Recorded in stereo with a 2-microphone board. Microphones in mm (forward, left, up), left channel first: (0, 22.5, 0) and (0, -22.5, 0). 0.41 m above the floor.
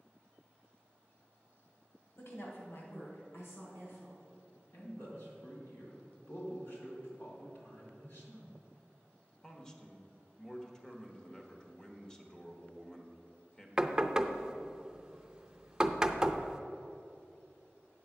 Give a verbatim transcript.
Looking up from my work, I saw Ethel. And thus for a year, Bobo served Father Time in the snow. Honeston, more determined than ever to win this adorable woman, came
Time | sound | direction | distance
2.2 | a woman speaking | 65° left (ahead or behind) | 2.5 m
4.7 | a man speaking | 60° left (ahead or behind) | 2.5 m
9.4 | a man speaking | 15° left (ahead or behind) | 1.1 m
13.8 | knocking | 15° right (ahead or behind) | 0.5 m